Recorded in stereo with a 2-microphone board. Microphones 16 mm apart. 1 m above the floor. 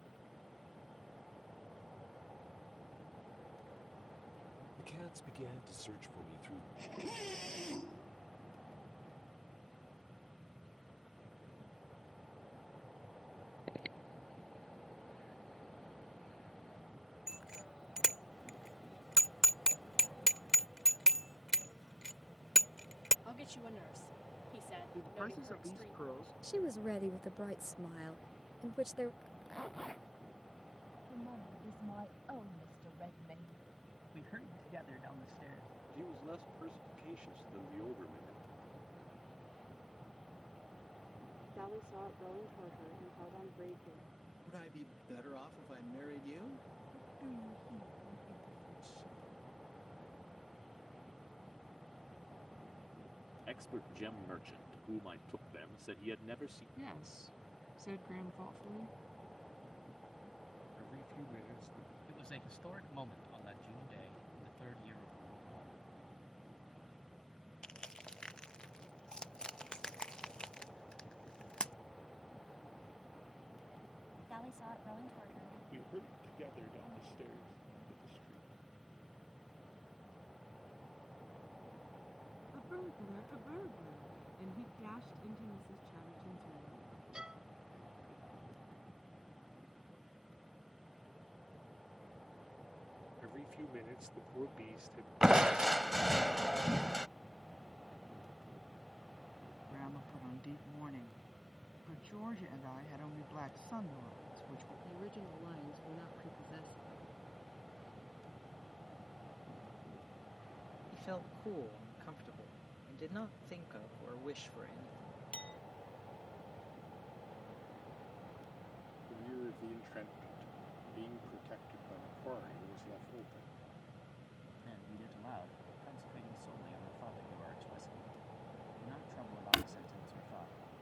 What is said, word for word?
The cats began to search for me through... I'll get you a nurse, he said. The prices of these pearls... She was ready with a bright smile, in which there... The money is my own, Mister Redmayne. We hurried together down the stairs. He was less perspicacious than the older man. Sally saw it going toward her and held on bravely. Would I be better off if I married you? What do you think? Expert gem merchant, to whom I took them, said he had never seen... Yes, said Graham thoughtfully. Every few minutes... It was a historic moment on that June day in the third year of World War One. Sally saw it rolling toward her. We hurried together down the stairs into the street. A burglar, a burglar! And he dashed into Missus Chatterton's room. Every few minutes, the poor beast had... Grandma put on deep mourning, for Georgia and I had only black sun lines, which were... The original lines were not prepossessing. He felt cool and comfortable, and did not think of or wish for anything. The rear of the entrapment, being protected by the quarry, was left open. And read it aloud, concentrating solely on the thought that your arch was not trouble about the sentence or thought.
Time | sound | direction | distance
4.8 | a man speaking | 15° right (ahead or behind) | ?
6.8 | a scream | 40° left (ahead or behind) | ?
13.7 | breathing | 60° left (ahead or behind) | ?
17.3 | a bicycle bell | 30° right (ahead or behind) | ?
23.2 | a woman speaking | centre (ahead or behind) | ?
24.9 | a man speaking | 70° left (ahead or behind) | ?
26.4 | a woman speaking | 25° right (ahead or behind) | ?
29.2 | a zipper | 15° left (ahead or behind) | ?
31.1 | a woman speaking | 65° right (ahead or behind) | ?
34.1 | a man speaking | 55° right (ahead or behind) | ?
35.9 | a man speaking | 80° right | ?
41.5 | a woman speaking | 75° right (ahead or behind) | ?
44.5 | a man speaking | 15° left (ahead or behind) | ?
46.9 | a woman speaking | 25° right (ahead or behind) | ?
53.5 | a man speaking | 30° right (ahead or behind) | ?
56.8 | a woman speaking | 40° right (ahead or behind) | ?
60.8 | a man speaking | 50° left (ahead or behind) | ?
62.1 | a man speaking | 70° left (ahead or behind) | ?
67.6 | crushing | 75° left (ahead or behind) | ?
74.3 | a woman speaking | 30° right (ahead or behind) | ?
75.7 | a man speaking | 15° right (ahead or behind) | ?
82.5 | a woman speaking | 25° right (ahead or behind) | ?
87.1 | a violin | 55° right (ahead or behind) | ?
93.2 | a man speaking | 55° right (ahead or behind) | ?
95.2 | crushing | 45° right (ahead or behind) | ?
99.7 | a woman speaking | 80° left | ?
104.8 | a woman speaking | 85° left | ?
110.9 | a man speaking | 65° left (ahead or behind) | ?
115.3 | a clink | 90° left | ?
119.1 | a man speaking | 40° right (ahead or behind) | ?
124.7 | a man speaking | 10° left (ahead or behind) | ?
129.5 | crumpling | 20° left (ahead or behind) | ?